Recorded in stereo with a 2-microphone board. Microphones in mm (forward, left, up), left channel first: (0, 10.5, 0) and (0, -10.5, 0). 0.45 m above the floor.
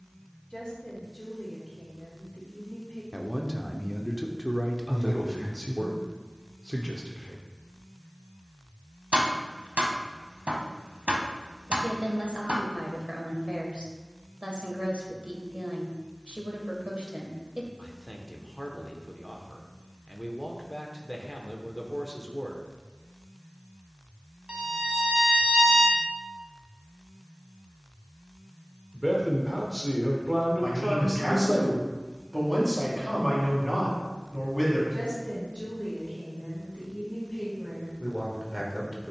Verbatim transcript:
At one time, he undertook to write a little fancy word, suggested fate. If she had been less occupied with her own affairs, less engrossed with deep feeling, she would have reproached him. If I thanked him heartily for the offer, and we walked back to the hamlet where the horses were. Beth and Patsy have planned a trip to Castle, but whence I come I know not, nor whither. Just then Julia came in with the evening paper in her. We walked back up to the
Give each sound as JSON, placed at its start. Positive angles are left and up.
{"t": 0.5, "sound": "a woman speaking", "side_deg": 40, "distance_m": 2.5}
{"t": 3.1, "sound": "a man speaking", "side_deg": -5, "distance_m": 0.7}
{"t": 4.9, "sound": "a man speaking", "side_deg": -15, "distance_m": 0.7}
{"t": 9.1, "sound": "tapping", "side_deg": -75, "distance_m": 0.9}
{"t": 11.7, "sound": "a woman speaking", "side_deg": -65, "distance_m": 1.5}
{"t": 17.8, "sound": "a man speaking", "side_deg": 30, "distance_m": 1.0}
{"t": 24.5, "sound": "a violin", "side_deg": -65, "distance_m": 0.8}
{"t": 28.9, "sound": "a man speaking", "side_deg": -15, "distance_m": 1.0}
{"t": 30.6, "sound": "a man speaking", "side_deg": 25, "distance_m": 3.0}
{"t": 34.9, "sound": "a woman speaking", "side_deg": 45, "distance_m": 3.0}
{"t": 38.0, "sound": "a man speaking", "side_deg": -35, "distance_m": 1.5}